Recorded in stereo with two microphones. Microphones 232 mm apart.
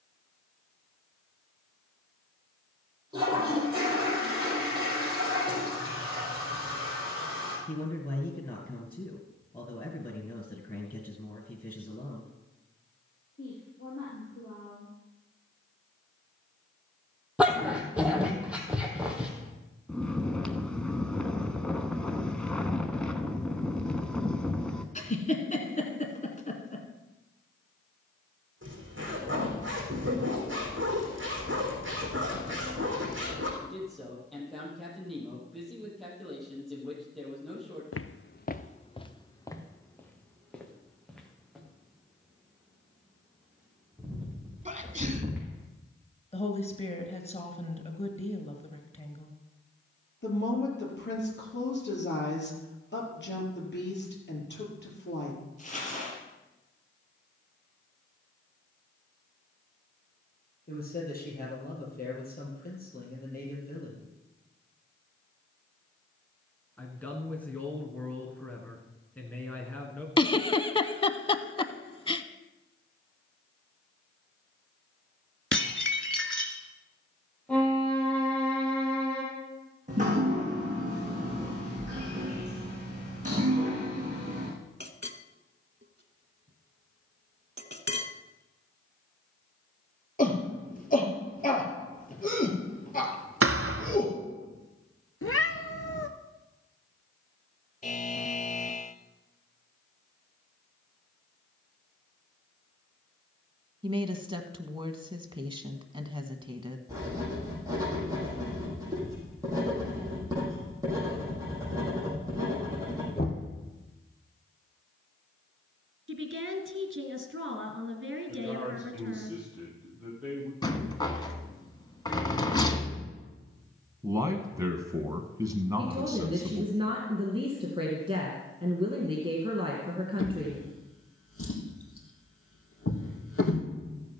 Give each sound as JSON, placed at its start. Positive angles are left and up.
{"t": 3.1, "sound": "a toilet flushing", "side_deg": -20, "distance_m": 6.5}
{"t": 7.7, "sound": "a man speaking", "side_deg": 20, "distance_m": 2.0}
{"t": 13.4, "sound": "a woman speaking", "side_deg": 45, "distance_m": 4.5}
{"t": 17.4, "sound": "a dog barking", "side_deg": -5, "distance_m": 2.0}
{"t": 19.9, "sound": "snoring", "side_deg": 5, "distance_m": 0.9}
{"t": 24.9, "sound": "a giggle", "side_deg": 35, "distance_m": 1.9}
{"t": 28.6, "sound": "a zipper", "side_deg": -55, "distance_m": 4.5}
{"t": 33.6, "sound": "a man speaking", "side_deg": 0, "distance_m": 5.5}
{"t": 37.9, "sound": "footsteps", "side_deg": 75, "distance_m": 0.6}
{"t": 44.6, "sound": "a sneeze", "side_deg": -30, "distance_m": 1.2}
{"t": 46.3, "sound": "a woman speaking", "side_deg": 30, "distance_m": 2.5}
{"t": 50.2, "sound": "a woman speaking", "side_deg": 50, "distance_m": 4.5}
{"t": 55.6, "sound": "crumpling", "side_deg": 35, "distance_m": 4.5}
{"t": 60.7, "sound": "a man speaking", "side_deg": 40, "distance_m": 4.0}
{"t": 66.8, "sound": "a man speaking", "side_deg": 5, "distance_m": 2.5}
{"t": 70.2, "sound": "a giggle", "side_deg": 25, "distance_m": 0.6}
{"t": 75.5, "sound": "dishes clattering", "side_deg": -60, "distance_m": 1.3}
{"t": 77.5, "sound": "a violin", "side_deg": 5, "distance_m": 4.5}
{"t": 79.9, "sound": "dripping", "side_deg": -30, "distance_m": 5.0}
{"t": 84.8, "sound": "a clink", "side_deg": -45, "distance_m": 0.9}
{"t": 90.2, "sound": "a shout", "side_deg": 35, "distance_m": 3.5}
{"t": 93.4, "sound": "a thud", "side_deg": -70, "distance_m": 0.6}
{"t": 95.2, "sound": "a cat meowing", "side_deg": 75, "distance_m": 0.9}
{"t": 97.8, "sound": "a buzzer", "side_deg": 35, "distance_m": 0.9}
{"t": 103.8, "sound": "a woman speaking", "side_deg": -20, "distance_m": 1.0}
{"t": 106.9, "sound": "writing", "side_deg": -15, "distance_m": 6.5}
{"t": 113.2, "sound": "knocking", "side_deg": 40, "distance_m": 3.0}
{"t": 116.1, "sound": "a woman speaking", "side_deg": -60, "distance_m": 2.0}
{"t": 118.3, "sound": "a man speaking", "side_deg": -5, "distance_m": 5.5}
{"t": 120.6, "sound": "a rattle", "side_deg": 20, "distance_m": 1.3}
{"t": 124.0, "sound": "a man speaking", "side_deg": -15, "distance_m": 1.1}
{"t": 125.8, "sound": "a woman speaking", "side_deg": -25, "distance_m": 1.8}
{"t": 130.2, "sound": "a drawer", "side_deg": 65, "distance_m": 2.5}